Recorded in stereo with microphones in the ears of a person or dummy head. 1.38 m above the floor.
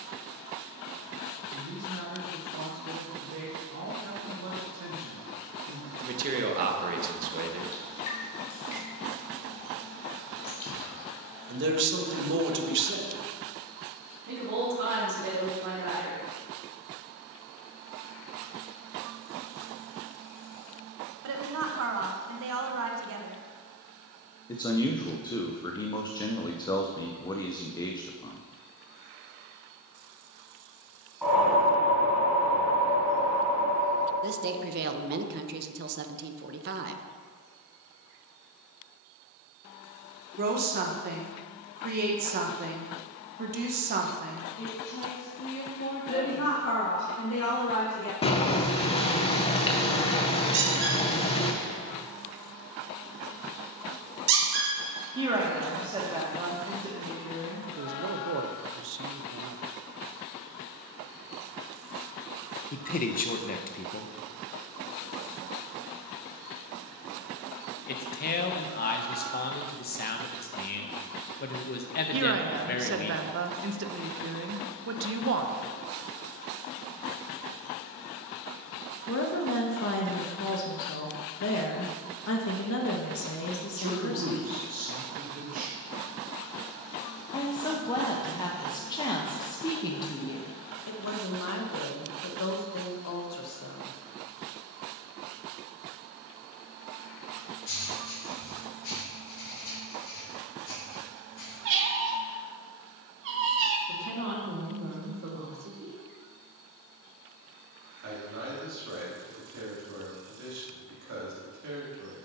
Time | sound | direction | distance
1.5 | a man speaking | 70° right (ahead or behind) | 1.1 m
5.9 | a man speaking | 40° right (ahead or behind) | 1.1 m
7.7 | dripping | 40° left (ahead or behind) | 1.7 m
11.5 | a man speaking | 55° right (ahead or behind) | 1.3 m
14.3 | a woman speaking | 60° right (ahead or behind) | 2.5 m
21.2 | a woman speaking | 75° right (ahead or behind) | 1.0 m
24.5 | a man speaking | 20° left (ahead or behind) | 0.5 m
31.2 | a whoosh | 5° right (ahead or behind) | 2.5 m
34.2 | a woman speaking | 45° right (ahead or behind) | 0.7 m
40.4 | a woman speaking | 50° right (ahead or behind) | 1.1 m
44.6 | a woman speaking | 65° left (ahead or behind) | 1.6 m
46.1 | a woman speaking | 80° left | 1.9 m
48.2 | boiling | 25° left (ahead or behind) | 0.7 m
50.5 | a squeak | 85° right | 3 m
55.1 | a woman speaking | 25° right (ahead or behind) | 1.9 m
57.8 | a man speaking | 75° right (ahead or behind) | 0.6 m
62.7 | a man speaking | 40° left (ahead or behind) | 0.6 m
67.9 | a man speaking | 40° left (ahead or behind) | 0.6 m
72.1 | a woman speaking | 55° right (ahead or behind) | 0.6 m
79.1 | a woman speaking | 65° left (ahead or behind) | 0.9 m
83.8 | a man speaking | 40° right (ahead or behind) | 1.2 m
87.3 | a woman speaking | 25° left (ahead or behind) | 0.8 m
90.9 | a woman speaking | 75° left (ahead or behind) | 1.1 m
97.7 | writing | 65° left (ahead or behind) | 2.5 m
101.7 | a squeak | 50° right (ahead or behind) | 0.8 m
103.9 | a woman speaking | 70° right (ahead or behind) | 1.7 m
108.0 | a man speaking | 80° right | 2.5 m